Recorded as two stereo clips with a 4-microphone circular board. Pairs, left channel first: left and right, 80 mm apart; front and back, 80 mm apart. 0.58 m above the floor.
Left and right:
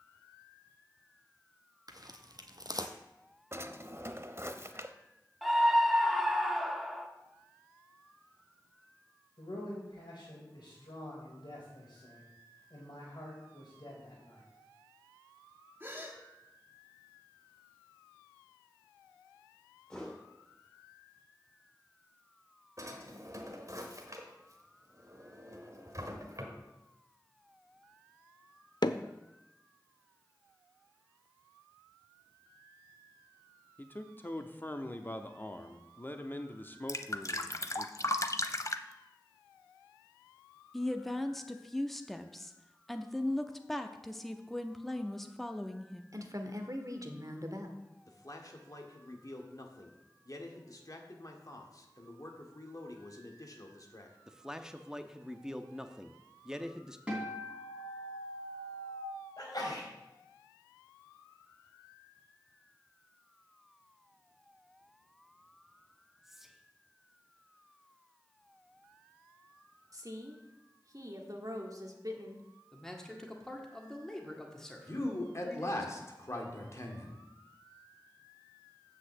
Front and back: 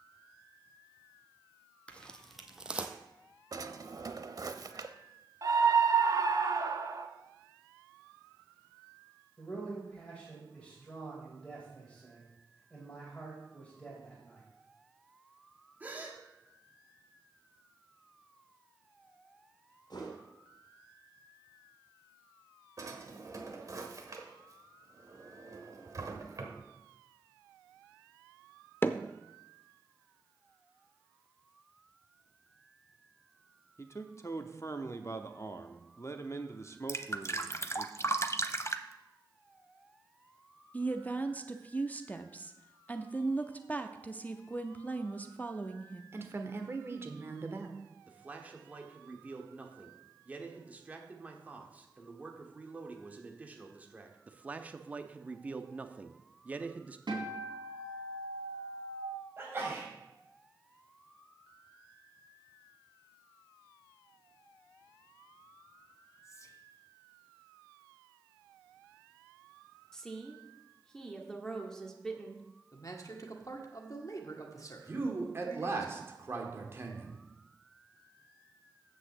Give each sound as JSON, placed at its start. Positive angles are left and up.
{"t": 1.9, "sound": "footsteps", "azimuth_deg": -70, "distance_m": 1.0}
{"t": 3.5, "sound": "a drawer", "azimuth_deg": -145, "distance_m": 0.6}
{"t": 5.4, "sound": "a scream", "azimuth_deg": 180, "distance_m": 1.0}
{"t": 9.4, "sound": "a man speaking", "azimuth_deg": 75, "distance_m": 3.0}
{"t": 15.8, "sound": "a gasp", "azimuth_deg": -125, "distance_m": 1.4}
{"t": 19.9, "sound": "a whoosh", "azimuth_deg": 15, "distance_m": 2.0}
{"t": 22.8, "sound": "a drawer", "azimuth_deg": -135, "distance_m": 1.3}
{"t": 28.8, "sound": "hammering", "azimuth_deg": 65, "distance_m": 0.5}
{"t": 33.8, "sound": "a man speaking", "azimuth_deg": 35, "distance_m": 0.8}
{"t": 36.9, "sound": "dripping", "azimuth_deg": 50, "distance_m": 0.6}
{"t": 40.7, "sound": "a woman speaking", "azimuth_deg": 5, "distance_m": 0.6}
{"t": 46.1, "sound": "a woman speaking", "azimuth_deg": -125, "distance_m": 1.4}
{"t": 48.1, "sound": "a man speaking", "azimuth_deg": 115, "distance_m": 1.5}
{"t": 54.3, "sound": "a man speaking", "azimuth_deg": -155, "distance_m": 0.6}
{"t": 57.1, "sound": "a guitar", "azimuth_deg": -165, "distance_m": 3.0}
{"t": 59.4, "sound": "a sneeze", "azimuth_deg": 125, "distance_m": 4.0}
{"t": 66.2, "sound": "whispering", "azimuth_deg": -5, "distance_m": 1.1}
{"t": 69.9, "sound": "a woman speaking", "azimuth_deg": -80, "distance_m": 1.4}
{"t": 72.7, "sound": "a man speaking", "azimuth_deg": 10, "distance_m": 1.5}
{"t": 74.9, "sound": "a man speaking", "azimuth_deg": 130, "distance_m": 1.7}